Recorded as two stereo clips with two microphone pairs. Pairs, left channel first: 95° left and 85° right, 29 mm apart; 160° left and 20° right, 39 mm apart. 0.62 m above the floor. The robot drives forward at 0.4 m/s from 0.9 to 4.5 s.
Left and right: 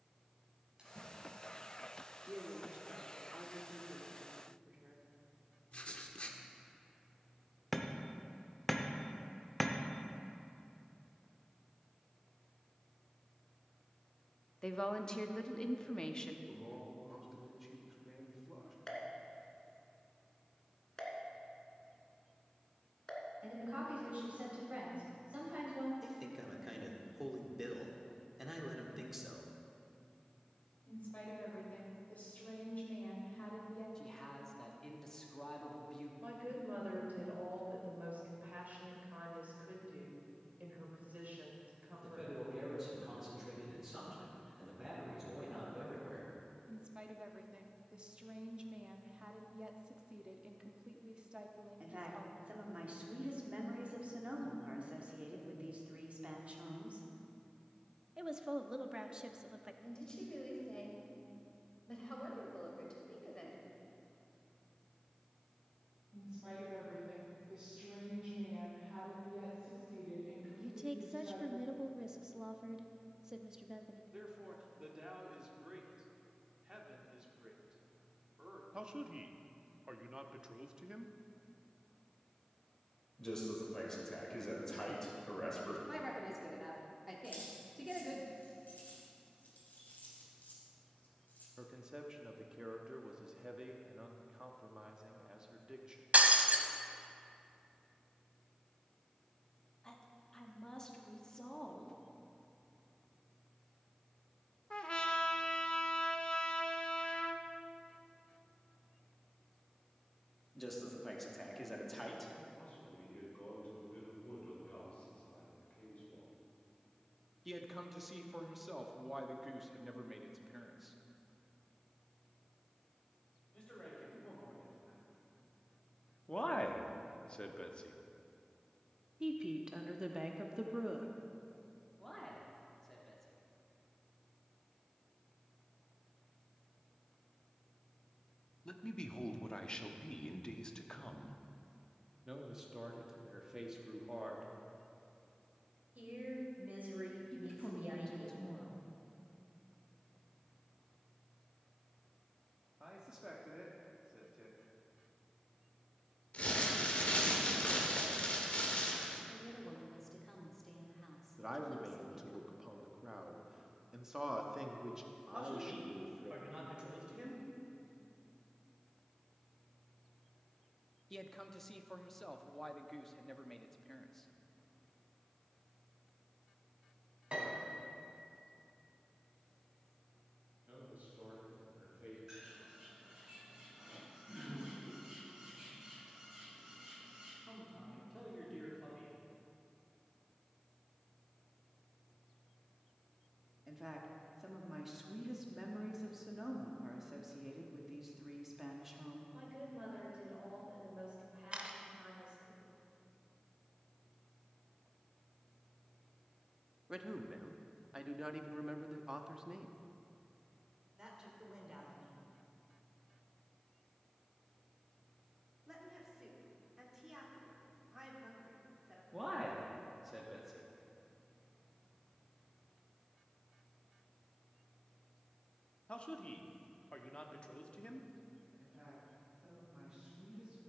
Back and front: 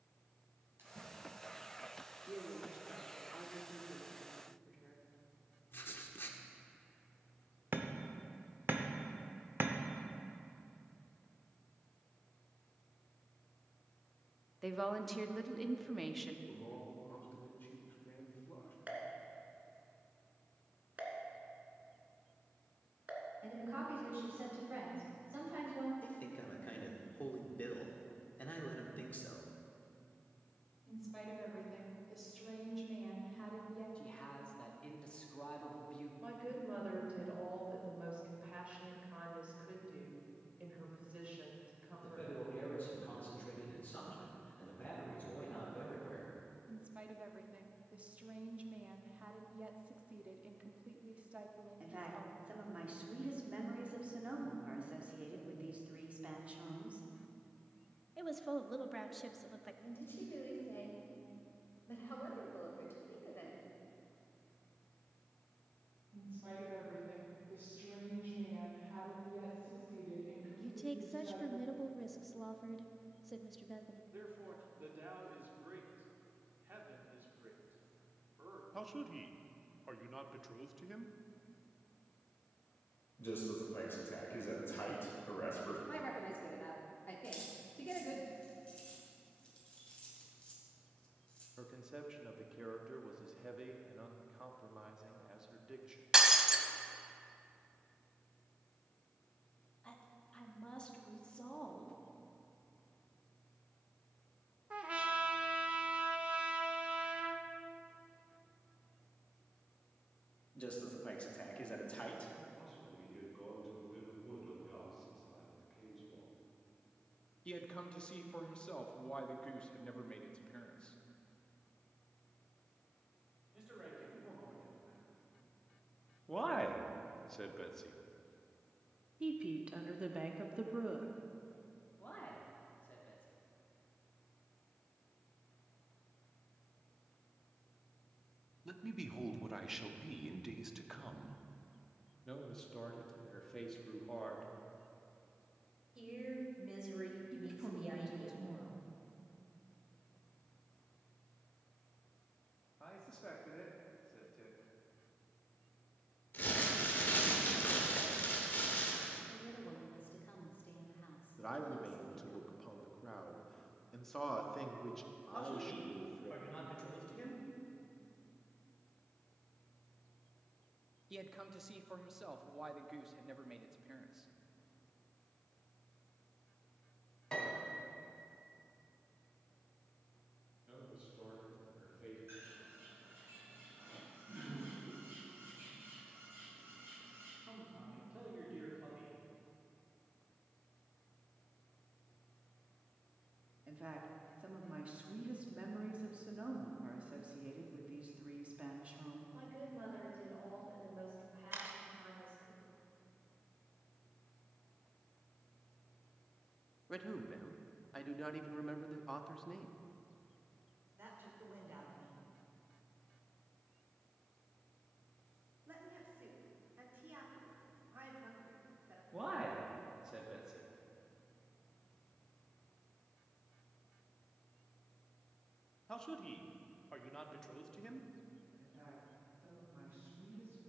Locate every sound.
0.8 s a splash: 25° right, 3.5 m
2.2 s a woman speaking: 65° right, 1.3 m; by 5.0 s 110° right, 1.3 m
5.7 s writing: 140° left, 0.7 m
7.7 s hammering: 10° left, 0.7 m
14.6 s a woman speaking: 70° left, 0.6 m
16.5 s a man speaking: 170° right, 1.6 m
18.9 s a pop: 30° left, 1.5 m
23.4 s a woman speaking: 50° right, 3 m
26.0 s a man speaking: 160° right, 1.3 m
30.9 s a woman speaking: 70° left, 2.5 m
34.0 s a man speaking: 140° left, 1.2 m
36.2 s a woman speaking: 75° right, 2 m
41.9 s a man speaking: 160° right, 2.5 m
46.7 s a woman speaking: 50° right, 0.7 m
51.8 s a woman speaking: 65° right, 1.4 m
58.2 s a woman speaking: 115° right, 0.6 m
59.8 s a woman speaking: 160° left, 2 m
66.1 s a woman speaking: straight ahead, 4 m
70.6 s a woman speaking: 110° right, 0.6 m
74.1 s a man speaking: 25° right, 1.3 m
78.7 s a man speaking: 105° right, 0.6 m
83.2 s a man speaking: 165° left, 2 m
85.9 s a woman speaking: 165° right, 1.0 m
87.2 s keys jangling: 95° left, 2.5 m
91.6 s a man speaking: 65° right, 0.7 m
96.1 s breaking glass: 95° right, 0.8 m
99.8 s a woman speaking: 130° left, 1.0 m
104.7 s a trumpet: 40° left, 0.6 m
110.5 s a man speaking: 170° left, 1.2 m
112.5 s a man speaking: 70° left, 3 m
117.5 s a man speaking: 165° right, 0.8 m
123.5 s a man speaking: 50° left, 3.5 m
126.3 s a man speaking: 85° left, 0.7 m
129.2 s a woman speaking: 45° right, 0.6 m
132.0 s a man speaking: 170° left, 1.6 m
138.7 s a man speaking: 55° left, 0.7 m
142.2 s a man speaking: 135° right, 0.9 m
145.9 s a woman speaking: 90° right, 2 m
147.3 s a woman speaking: 45° left, 1.1 m
152.8 s a man speaking: 135° right, 1.0 m
156.3 s crumpling: 130° left, 1.4 m
159.3 s a woman speaking: straight behind, 1.6 m
161.4 s a man speaking: 130° right, 0.8 m
165.3 s a man speaking: 135° right, 2 m
171.1 s a man speaking: 40° left, 0.5 m
177.3 s a piano: 130° right, 2 m
180.7 s a man speaking: 75° right, 4 m
182.3 s a bird: 15° right, 4 m
187.4 s a man speaking: 20° left, 1.8 m
193.7 s a woman speaking: 10° right, 0.9 m
199.3 s a woman speaking: 40° right, 3 m
201.5 s a camera shutter: 35° right, 0.9 m
206.9 s a man speaking: 125° right, 0.6 m
211.0 s a man speaking: 20° right, 2.0 m
215.7 s a woman speaking: 10° right, 1.9 m
219.1 s a man speaking: 10° right, 1.1 m
225.9 s a man speaking: 95° left, 0.8 m
228.6 s a woman speaking: 15° right, 4 m